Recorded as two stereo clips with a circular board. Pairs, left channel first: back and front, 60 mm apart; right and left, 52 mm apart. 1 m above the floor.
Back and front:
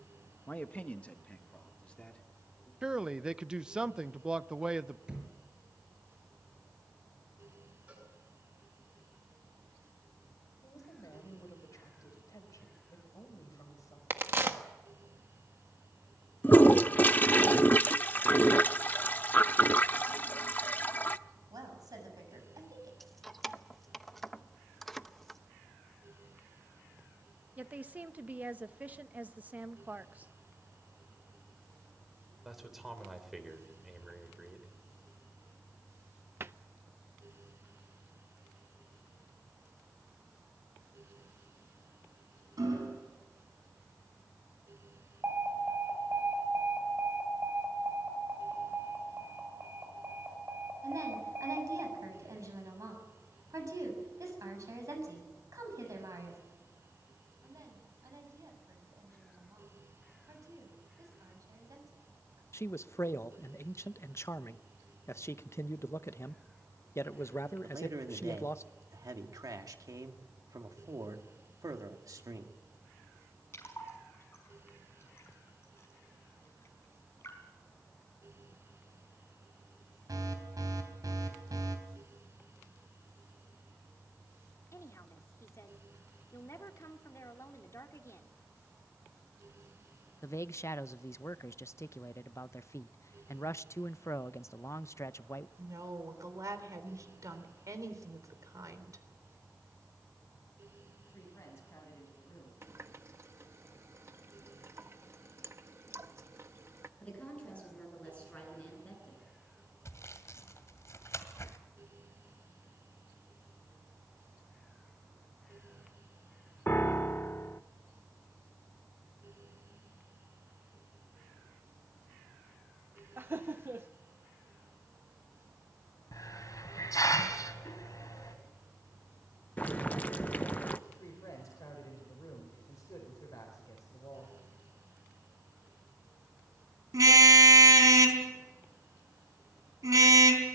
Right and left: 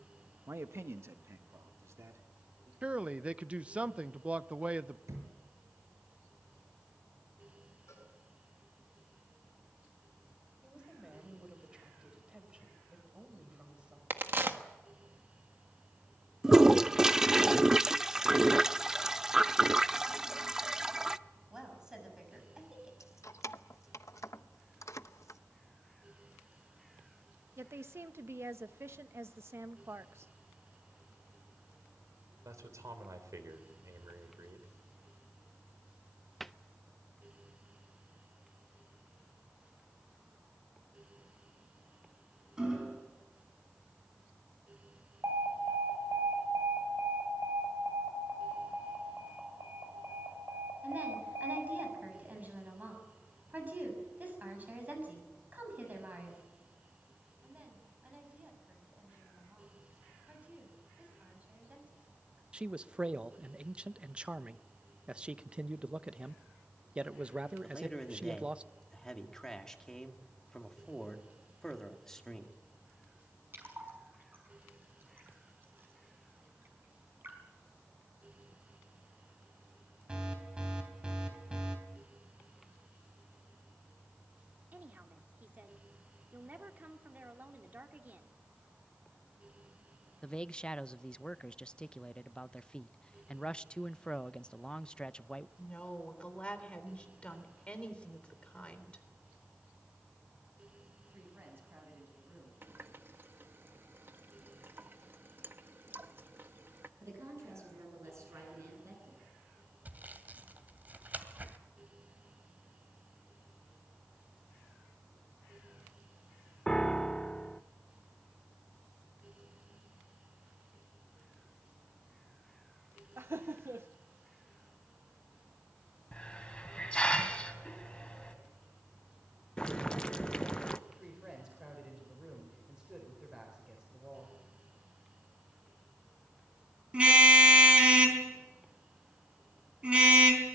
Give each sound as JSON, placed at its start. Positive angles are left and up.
{"t": 0.5, "sound": "a man speaking", "azimuth_deg": 120, "distance_m": 0.9}
{"t": 2.8, "sound": "a man speaking", "azimuth_deg": 60, "distance_m": 0.6}
{"t": 5.1, "sound": "a thud", "azimuth_deg": 75, "distance_m": 6.0}
{"t": 7.9, "sound": "a cowbell", "azimuth_deg": -60, "distance_m": 8.0}
{"t": 10.6, "sound": "a woman speaking", "azimuth_deg": 160, "distance_m": 4.0}
{"t": 14.1, "sound": "a crack", "azimuth_deg": 50, "distance_m": 1.5}
{"t": 16.4, "sound": "a toilet flushing", "azimuth_deg": 160, "distance_m": 0.5}
{"t": 21.5, "sound": "a woman speaking", "azimuth_deg": 10, "distance_m": 6.5}
{"t": 23.0, "sound": "keys jangling", "azimuth_deg": -95, "distance_m": 0.7}
{"t": 27.6, "sound": "a woman speaking", "azimuth_deg": 60, "distance_m": 0.9}
{"t": 32.5, "sound": "a man speaking", "azimuth_deg": 85, "distance_m": 3.5}
{"t": 36.4, "sound": "a cupboard door", "azimuth_deg": -5, "distance_m": 0.5}
{"t": 42.6, "sound": "hammering", "azimuth_deg": 15, "distance_m": 5.5}
{"t": 45.2, "sound": "an alarm", "azimuth_deg": 60, "distance_m": 6.5}
{"t": 50.8, "sound": "a woman speaking", "azimuth_deg": 30, "distance_m": 7.0}
{"t": 57.4, "sound": "a woman speaking", "azimuth_deg": 25, "distance_m": 6.0}
{"t": 62.5, "sound": "a man speaking", "azimuth_deg": 155, "distance_m": 0.7}
{"t": 67.6, "sound": "a man speaking", "azimuth_deg": -10, "distance_m": 2.0}
{"t": 73.5, "sound": "a splash", "azimuth_deg": 135, "distance_m": 5.0}
{"t": 80.1, "sound": "an alarm", "azimuth_deg": 15, "distance_m": 4.0}
{"t": 84.7, "sound": "a woman speaking", "azimuth_deg": 145, "distance_m": 2.0}
{"t": 90.2, "sound": "a man speaking", "azimuth_deg": -160, "distance_m": 0.5}
{"t": 95.6, "sound": "a woman speaking", "azimuth_deg": -25, "distance_m": 3.5}
{"t": 101.0, "sound": "a woman speaking", "azimuth_deg": 135, "distance_m": 6.5}
{"t": 102.6, "sound": "a running tap", "azimuth_deg": 45, "distance_m": 0.7}
{"t": 107.0, "sound": "a woman speaking", "azimuth_deg": 110, "distance_m": 10.0}
{"t": 109.8, "sound": "sawing", "azimuth_deg": 145, "distance_m": 2.0}
{"t": 116.7, "sound": "a piano", "azimuth_deg": -160, "distance_m": 0.5}
{"t": 123.2, "sound": "laughter", "azimuth_deg": 55, "distance_m": 0.7}
{"t": 126.1, "sound": "a hiss", "azimuth_deg": -160, "distance_m": 3.0}
{"t": 129.6, "sound": "boiling", "azimuth_deg": -145, "distance_m": 0.8}
{"t": 130.9, "sound": "a woman speaking", "azimuth_deg": 160, "distance_m": 4.5}
{"t": 136.9, "sound": "a car horn", "azimuth_deg": 20, "distance_m": 4.0}